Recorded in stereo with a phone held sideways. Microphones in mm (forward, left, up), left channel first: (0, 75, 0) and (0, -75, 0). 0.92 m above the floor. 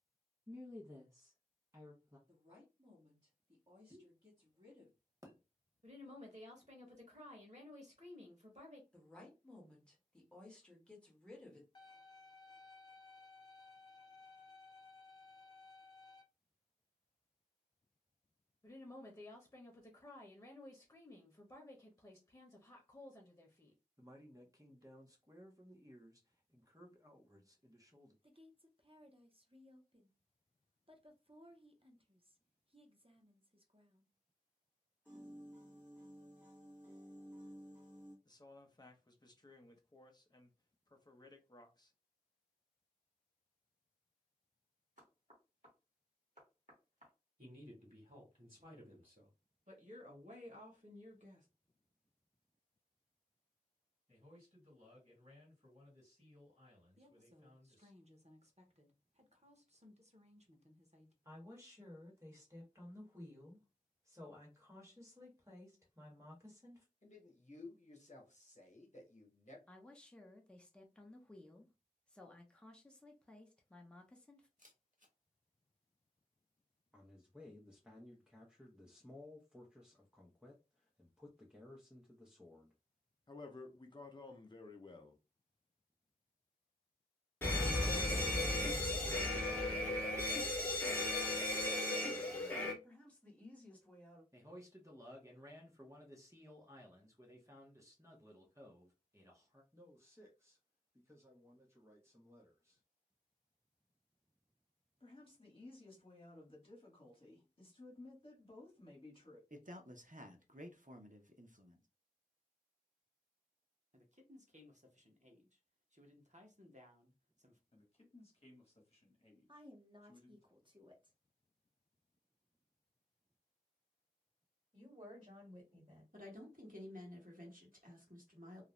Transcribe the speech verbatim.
Merely this, I replied. The right moment, the oyster gets rid of. But in a moment they all sprang up with a cry and ran away screaming, for Barbaik... The right moment, the oyster gets rid of it. But in a moment they all sprang up with a cry and ran away screaming, for Barbaik had placed pans of hot coals under their feet. The mighty neck came down square from the ears and curved outwards into shoulder. The gates of paradise reopen, but before he enters, he examines his ground. The soil, in fact, was bestrewn with quartz and porphyritic rocks. He needed to be helped in spite of himself. But you're away off in your gas. They hoisted the lug and ran for one of the seal islands the where they found... strange as unexpected, had caused some disarrangement in his idea. I was sure they stepped on the wheel, so I cautiously placed my moccasin... And didn't you yourself say that you never... I was sure they stepped on the wheel, so I cautiously placed my moccasin... On his way, the Spaniard captured the small fortress of Conquet and put the garrison to the sword. However, we got on very well. Perhaps the easiest way out of... They hoisted the lug and ran for one of the seal islands where they found a snug little cove, ate a heart... No, six, because I wanted to write some letters. Perhaps the easiest way out of the difficulty is to admit that both may be true. It doubtless had great formative influence. And the kittens came of sufficient age. She would entice them down some... And the kittens came of sufficient age. I am not equal to it. You were John Whitney then. But I don't think any man ever ventured to ask Mister Miles.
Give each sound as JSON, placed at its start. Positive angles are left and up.
{"t": 0.5, "sound": "a woman speaking", "side_deg": -25, "distance_m": 0.9}
{"t": 2.3, "sound": "a woman speaking", "side_deg": -35, "distance_m": 1.1}
{"t": 3.9, "sound": "a pop", "side_deg": -25, "distance_m": 0.8}
{"t": 5.8, "sound": "a woman speaking", "side_deg": -50, "distance_m": 0.8}
{"t": 8.9, "sound": "a woman speaking", "side_deg": 5, "distance_m": 1.0}
{"t": 11.8, "sound": "a violin", "side_deg": 30, "distance_m": 0.6}
{"t": 18.6, "sound": "a woman speaking", "side_deg": 25, "distance_m": 0.6}
{"t": 24.0, "sound": "a man speaking", "side_deg": -20, "distance_m": 0.6}
{"t": 28.2, "sound": "a woman speaking", "side_deg": -40, "distance_m": 0.6}
{"t": 35.0, "sound": "a piano", "side_deg": -15, "distance_m": 1.3}
{"t": 38.2, "sound": "a man speaking", "side_deg": 25, "distance_m": 0.6}
{"t": 45.0, "sound": "knocking", "side_deg": -50, "distance_m": 1.2}
{"t": 47.4, "sound": "a man speaking", "side_deg": -65, "distance_m": 1.0}
{"t": 49.7, "sound": "a woman speaking", "side_deg": -55, "distance_m": 1.4}
{"t": 54.1, "sound": "a man speaking", "side_deg": -45, "distance_m": 1.7}
{"t": 57.0, "sound": "a woman speaking", "side_deg": -45, "distance_m": 0.7}
{"t": 61.2, "sound": "a woman speaking", "side_deg": -20, "distance_m": 1.2}
{"t": 67.0, "sound": "a man speaking", "side_deg": 50, "distance_m": 0.9}
{"t": 69.7, "sound": "a woman speaking", "side_deg": 5, "distance_m": 0.6}
{"t": 74.6, "sound": "a camera shutter", "side_deg": -60, "distance_m": 0.8}
{"t": 76.9, "sound": "a man speaking", "side_deg": -5, "distance_m": 0.6}
{"t": 83.3, "sound": "a man speaking", "side_deg": 30, "distance_m": 0.5}
{"t": 87.4, "sound": "a fire alarm", "side_deg": 10, "distance_m": 1.4}
{"t": 92.8, "sound": "a woman speaking", "side_deg": 10, "distance_m": 1.2}
{"t": 94.3, "sound": "a man speaking", "side_deg": -20, "distance_m": 0.7}
{"t": 99.7, "sound": "a man speaking", "side_deg": -20, "distance_m": 0.7}
{"t": 105.0, "sound": "a woman speaking", "side_deg": 35, "distance_m": 1.2}
{"t": 109.5, "sound": "a man speaking", "side_deg": -60, "distance_m": 0.5}
{"t": 113.9, "sound": "a man speaking", "side_deg": -55, "distance_m": 0.7}
{"t": 117.7, "sound": "a man speaking", "side_deg": 45, "distance_m": 1.0}
{"t": 119.5, "sound": "a woman speaking", "side_deg": -35, "distance_m": 0.7}
{"t": 124.7, "sound": "a woman speaking", "side_deg": -45, "distance_m": 1.4}
{"t": 126.1, "sound": "a woman speaking", "side_deg": -65, "distance_m": 1.0}